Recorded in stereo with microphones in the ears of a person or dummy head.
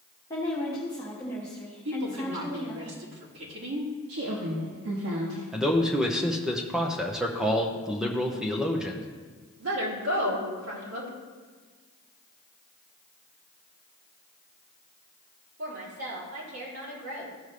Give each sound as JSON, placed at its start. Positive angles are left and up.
{"t": 0.3, "sound": "a woman speaking", "side_deg": 15, "distance_m": 1.9}
{"t": 1.9, "sound": "a woman speaking", "side_deg": -70, "distance_m": 2.5}
{"t": 4.1, "sound": "a woman speaking", "side_deg": -80, "distance_m": 1.4}
{"t": 5.5, "sound": "a man speaking", "side_deg": -5, "distance_m": 0.8}
{"t": 9.6, "sound": "a woman speaking", "side_deg": -80, "distance_m": 3.0}
{"t": 15.6, "sound": "a woman speaking", "side_deg": -70, "distance_m": 3.5}